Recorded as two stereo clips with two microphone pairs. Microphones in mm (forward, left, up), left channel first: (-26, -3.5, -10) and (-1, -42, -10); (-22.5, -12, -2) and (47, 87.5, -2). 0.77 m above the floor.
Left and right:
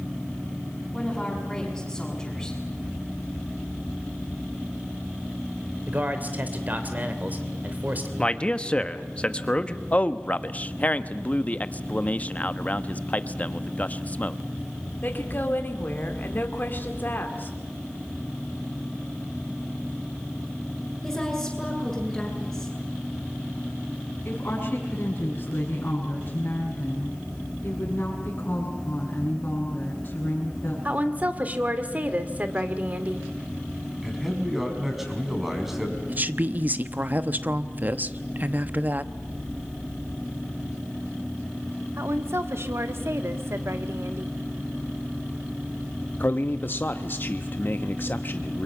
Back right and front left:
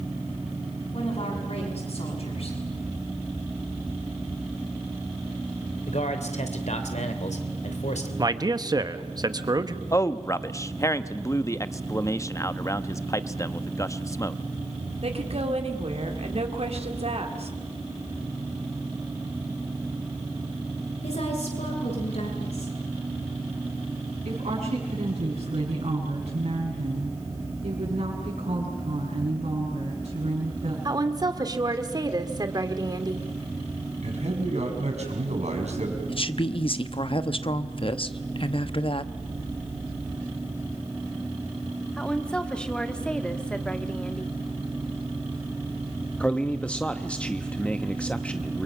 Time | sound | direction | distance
0.9 | a woman speaking | 160° right | 8 m
5.9 | a man speaking | 110° right | 3 m
8.2 | a man speaking | 75° left | 1.2 m
9.9 | a man speaking | 175° left | 0.9 m
15.0 | a woman speaking | 80° left | 2.5 m
21.0 | a woman speaking | 150° right | 8 m
24.2 | a woman speaking | 75° left | 7 m
30.9 | a woman speaking | straight ahead | 1.8 m
34.0 | a man speaking | 30° left | 5.5 m
36.1 | a woman speaking | 95° right | 0.9 m
42.0 | a woman speaking | 40° right | 1.5 m
46.2 | a man speaking | 150° left | 0.7 m